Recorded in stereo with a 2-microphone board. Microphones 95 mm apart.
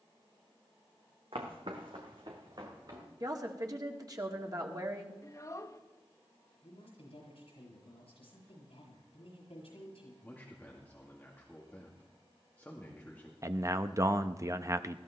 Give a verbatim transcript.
He also fidgeted the children about wearing... No. We must endeavor to train the girls to something better than they have been trained to. Much depends on the natural family. Some natures... And now dawned the unhappy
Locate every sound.
1.3 s footsteps: 65° right (ahead or behind), 2 m; by 3.0 s 40° right (ahead or behind), 3.5 m
3.2 s a woman speaking: 40° right (ahead or behind), 1.6 m
5.2 s a child speaking: 30° left (ahead or behind), 0.8 m
6.6 s a woman speaking: 80° left, 6.5 m
10.2 s a man speaking: 20° left (ahead or behind), 1.8 m
13.4 s a man speaking: 30° right (ahead or behind), 0.6 m